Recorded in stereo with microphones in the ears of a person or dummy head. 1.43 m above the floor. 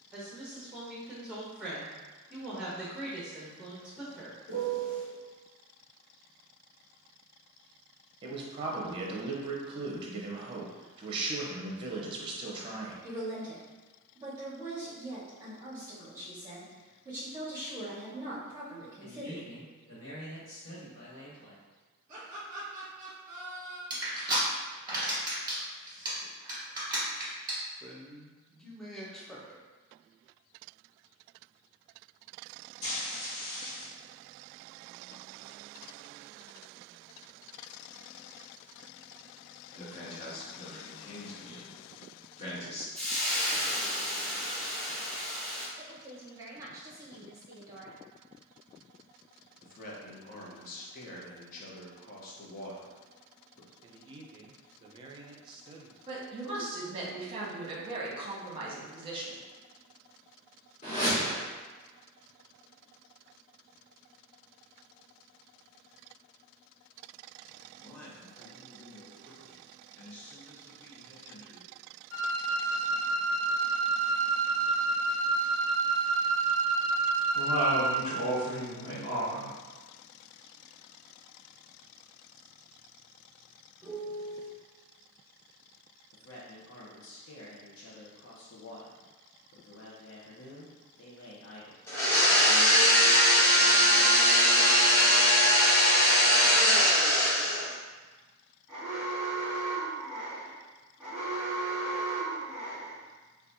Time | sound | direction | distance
0.1 | a woman speaking | centre (ahead or behind) | 0.7 m
4.5 | a piano | 65° left (ahead or behind) | 1.3 m
8.2 | a man speaking | 25° right (ahead or behind) | 0.8 m
13.0 | a woman speaking | 15° right (ahead or behind) | 1.4 m
19.0 | a man speaking | 85° left | 1.3 m
22.1 | laughter | 25° right (ahead or behind) | 1.2 m
23.9 | crushing | 20° right (ahead or behind) | 1.6 m
27.8 | a man speaking | 5° left (ahead or behind) | 0.7 m
32.8 | frying | 40° left (ahead or behind) | 1.7 m
39.7 | a man speaking | 35° left (ahead or behind) | 1.2 m
43.0 | frying | 5° left (ahead or behind) | 0.7 m
45.8 | a woman speaking | 15° right (ahead or behind) | 1.0 m
49.6 | a man speaking | 50° left (ahead or behind) | 0.8 m
53.8 | a man speaking | 25° right (ahead or behind) | 0.5 m
56.1 | a woman speaking | 25° right (ahead or behind) | 1.0 m
60.8 | a whoosh | 35° left (ahead or behind) | 1.9 m
67.8 | a man speaking | 10° left (ahead or behind) | 1.0 m
72.1 | a flute | 60° left (ahead or behind) | 1.3 m
77.3 | a woman speaking | 35° left (ahead or behind) | 1.1 m
83.8 | a piano | 5° left (ahead or behind) | 0.8 m
86.1 | a man speaking | 70° left (ahead or behind) | 0.7 m
91.9 | a blender | 15° left (ahead or behind) | 0.8 m
98.7 | an alarm | centre (ahead or behind) | 1.9 m